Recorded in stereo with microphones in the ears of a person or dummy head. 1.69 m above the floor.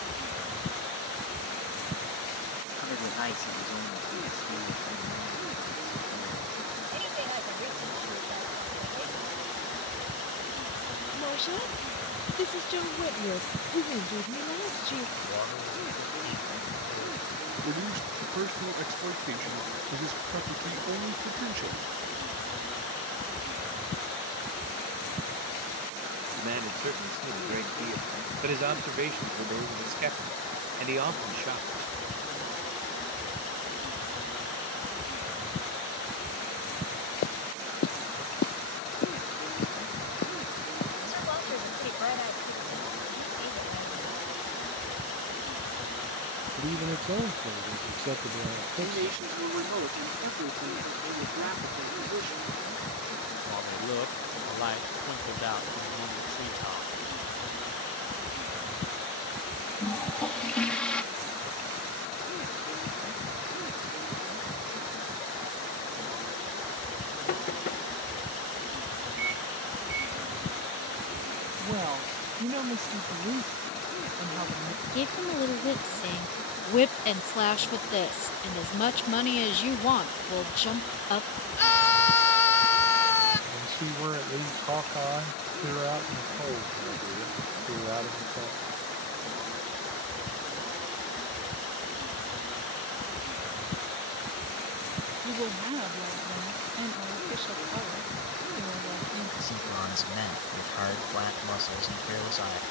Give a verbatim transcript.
他们的爱情中有一些anything I can reach into is Marcia, this is Joan Whitworth, who interviewed me last year. Reduced to personal exploitation with his property-only potential. The man had certainly seen a great deal, but his observations were those of a skeptic, and he often shocked us. Sir Walter's a pretty bright-eyed citizen, and he sees it right enough. But even its own flavor is acceptable on a cook's Two nations were remote in everything of geographical position. While they looked, a light twinkled out from among the treetops. Well, you know Mister Zalewski and how the mo- gave him a little whip, saying, "Whip and slash with this, and as much money as you want will jump up." And see where it leaves Hawkeye? Clear out in the cold, my dear. Clear out in the cold. You will have, like Venice, an artificial power. Or like in sea bronzed men with hard, flat muscles and fearless eyes.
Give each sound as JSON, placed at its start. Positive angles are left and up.
{"t": 2.8, "sound": "a man speaking", "side_deg": 65}
{"t": 6.9, "sound": "a woman speaking", "side_deg": -35}
{"t": 11.2, "sound": "a woman speaking", "side_deg": 35}
{"t": 15.2, "sound": "a man speaking", "side_deg": 85}
{"t": 17.6, "sound": "a man speaking", "side_deg": -55}
{"t": 26.4, "sound": "a man speaking", "side_deg": -50}
{"t": 37.2, "sound": "footsteps", "side_deg": 50}
{"t": 41.1, "sound": "a woman speaking", "side_deg": 85}
{"t": 46.6, "sound": "a man speaking", "side_deg": -25}
{"t": 48.6, "sound": "a man speaking", "side_deg": -75}
{"t": 53.5, "sound": "a man speaking", "side_deg": 75}
{"t": 59.8, "sound": "a toilet flushing", "side_deg": 5}
{"t": 67.3, "sound": "knocking", "side_deg": 50}
{"t": 69.2, "sound": "a microwave", "side_deg": -60}
{"t": 71.6, "sound": "a woman speaking", "side_deg": -30}
{"t": 74.8, "sound": "a woman speaking", "side_deg": 40}
{"t": 81.6, "sound": "a scream", "side_deg": 10}
{"t": 83.5, "sound": "a man speaking", "side_deg": -25}
{"t": 95.2, "sound": "a woman speaking", "side_deg": -25}
{"t": 99.4, "sound": "a man speaking", "side_deg": 85}